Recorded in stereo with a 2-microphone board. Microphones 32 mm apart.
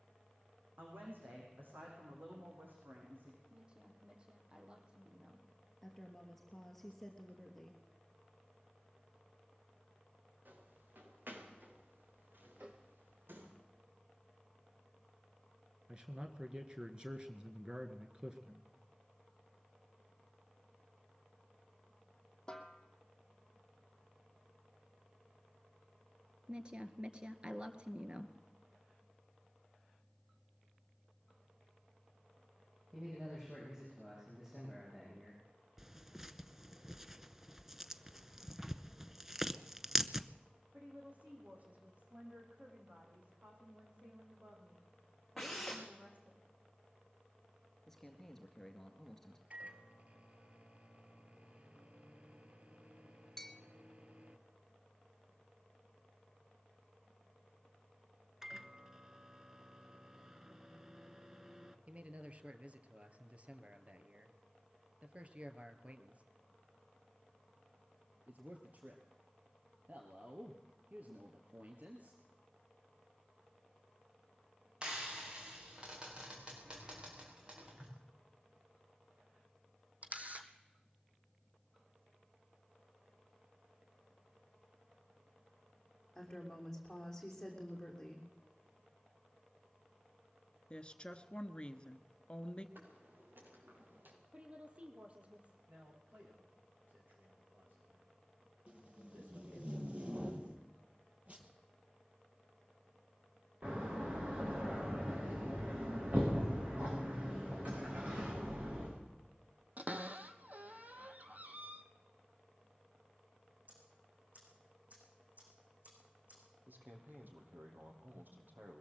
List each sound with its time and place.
0.8 s a woman speaking: 75° right (ahead or behind), 6.5 m; by 3.4 s 70° right (ahead or behind), 7 m
3.5 s a woman speaking: 30° right (ahead or behind), 4 m
5.8 s a woman speaking: 5° left (ahead or behind), 2.5 m
10.4 s footsteps: 65° right (ahead or behind), 6 m; by 13.5 s 85° right, 9 m
12.6 s a cowbell: 30° right (ahead or behind), 1.4 m
15.9 s a man speaking: 25° right (ahead or behind), 1.4 m
22.5 s a snare drum: 25° left (ahead or behind), 2.5 m
26.5 s a woman speaking: 30° right (ahead or behind), 1.7 m
32.9 s a man speaking: 15° right (ahead or behind), 7.5 m
35.8 s tearing paper: 10° right (ahead or behind), 0.7 m
40.7 s a woman speaking: 50° right (ahead or behind), 7 m
45.4 s a drill: centre (ahead or behind), 5 m
47.9 s a man speaking: 10° left (ahead or behind), 1.9 m
49.5 s a microwave: 40° right (ahead or behind), 2.0 m
53.4 s a bell: 10° left (ahead or behind), 1.6 m
58.4 s a microwave: 15° right (ahead or behind), 1.1 m
61.9 s a man speaking: 40° right (ahead or behind), 1.9 m
68.3 s a man speaking: 50° right (ahead or behind), 2 m
74.8 s frying: 30° right (ahead or behind), 7 m
80.0 s a camera shutter: 50° right (ahead or behind), 1.8 m
86.2 s a woman speaking: 10° left (ahead or behind), 6 m
90.7 s a woman speaking: 30° left (ahead or behind), 1.2 m
92.8 s footsteps: 70° right (ahead or behind), 7.5 m
94.3 s a woman speaking: 40° right (ahead or behind), 3 m
95.7 s a man speaking: 65° right (ahead or behind), 8 m
98.7 s tape being pulled: 40° right (ahead or behind), 3 m
103.6 s a door slam: 45° right (ahead or behind), 8 m
109.8 s a cupboard door: 55° right (ahead or behind), 1.4 m
113.7 s ticking: 50° right (ahead or behind), 6.5 m
116.7 s a man speaking: 75° right (ahead or behind), 4.5 m